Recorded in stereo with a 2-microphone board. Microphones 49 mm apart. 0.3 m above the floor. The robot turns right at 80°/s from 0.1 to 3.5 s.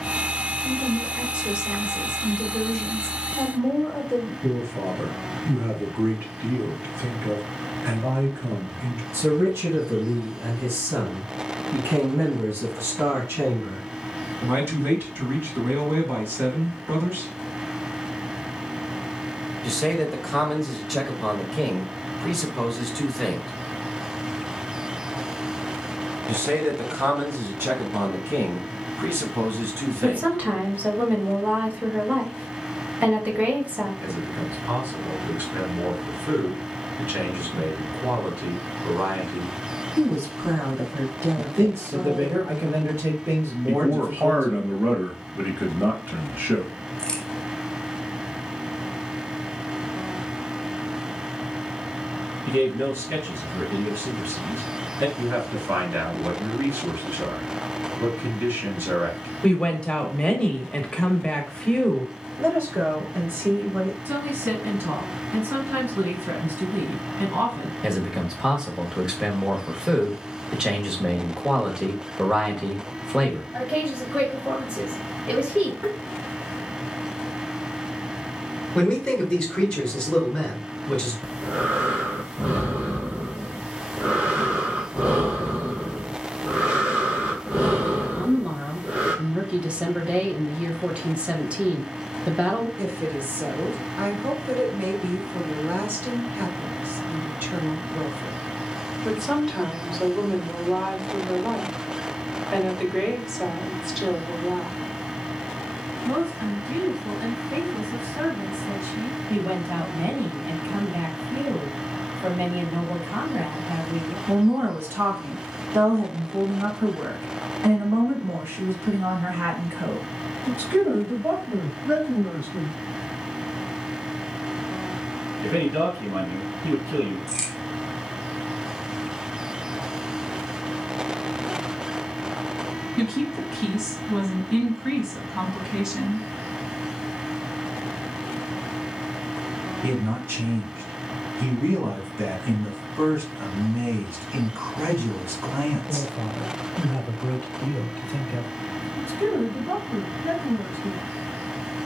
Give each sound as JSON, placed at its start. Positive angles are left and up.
{"t": 0.6, "sound": "a woman speaking", "side_deg": -10, "distance_m": 0.9}
{"t": 4.4, "sound": "a man speaking", "side_deg": -50, "distance_m": 2.5}
{"t": 9.1, "sound": "a man speaking", "side_deg": -60, "distance_m": 2.5}
{"t": 14.4, "sound": "a man speaking", "side_deg": -50, "distance_m": 2.5}
{"t": 19.6, "sound": "a man speaking", "side_deg": 0, "distance_m": 1.0}
{"t": 26.3, "sound": "a man speaking", "side_deg": -55, "distance_m": 1.9}
{"t": 30.0, "sound": "a woman speaking", "side_deg": -35, "distance_m": 1.1}
{"t": 34.0, "sound": "a man speaking", "side_deg": -45, "distance_m": 2.0}
{"t": 40.0, "sound": "a woman speaking", "side_deg": -60, "distance_m": 2.0}
{"t": 41.4, "sound": "a man speaking", "side_deg": -60, "distance_m": 2.0}
{"t": 43.7, "sound": "a man speaking", "side_deg": -40, "distance_m": 1.4}
{"t": 47.0, "sound": "a crack", "side_deg": 20, "distance_m": 1.0}
{"t": 52.5, "sound": "a man speaking", "side_deg": -55, "distance_m": 2.5}
{"t": 55.2, "sound": "a man speaking", "side_deg": -50, "distance_m": 2.5}
{"t": 59.4, "sound": "a woman speaking", "side_deg": 20, "distance_m": 0.9}
{"t": 62.4, "sound": "a woman speaking", "side_deg": -60, "distance_m": 3.0}
{"t": 64.0, "sound": "a woman speaking", "side_deg": -40, "distance_m": 2.5}
{"t": 67.8, "sound": "a man speaking", "side_deg": -15, "distance_m": 1.1}
{"t": 73.5, "sound": "a woman speaking", "side_deg": -20, "distance_m": 1.9}
{"t": 75.8, "sound": "tapping", "side_deg": -45, "distance_m": 2.0}
{"t": 78.8, "sound": "a man speaking", "side_deg": 20, "distance_m": 1.3}
{"t": 81.2, "sound": "breathing", "side_deg": -30, "distance_m": 1.5}
{"t": 88.2, "sound": "a woman speaking", "side_deg": -25, "distance_m": 1.1}
{"t": 92.8, "sound": "a woman speaking", "side_deg": -40, "distance_m": 1.5}
{"t": 99.0, "sound": "a woman speaking", "side_deg": -10, "distance_m": 1.1}
{"t": 106.0, "sound": "a woman speaking", "side_deg": -50, "distance_m": 2.5}
{"t": 109.3, "sound": "a woman speaking", "side_deg": -50, "distance_m": 2.5}
{"t": 114.3, "sound": "a woman speaking", "side_deg": -60, "distance_m": 2.0}
{"t": 120.5, "sound": "a man speaking", "side_deg": -40, "distance_m": 2.0}
{"t": 125.4, "sound": "a man speaking", "side_deg": -70, "distance_m": 2.5}
{"t": 127.3, "sound": "a crack", "side_deg": 0, "distance_m": 1.5}
{"t": 133.0, "sound": "a woman speaking", "side_deg": -10, "distance_m": 1.6}
{"t": 139.8, "sound": "a man speaking", "side_deg": -55, "distance_m": 1.9}
{"t": 145.9, "sound": "a man speaking", "side_deg": 35, "distance_m": 1.3}
{"t": 149.0, "sound": "a man speaking", "side_deg": -60, "distance_m": 1.9}